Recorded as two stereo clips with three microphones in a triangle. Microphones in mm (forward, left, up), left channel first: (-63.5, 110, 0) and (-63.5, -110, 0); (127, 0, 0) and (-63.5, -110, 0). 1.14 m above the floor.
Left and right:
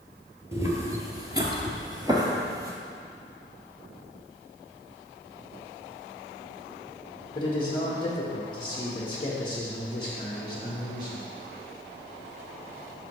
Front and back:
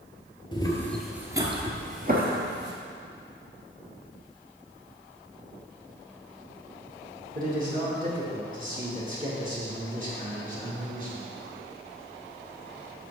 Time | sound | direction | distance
0.5 | footsteps | 20° right | 1.3 m
7.3 | a man speaking | 160° left | 1.3 m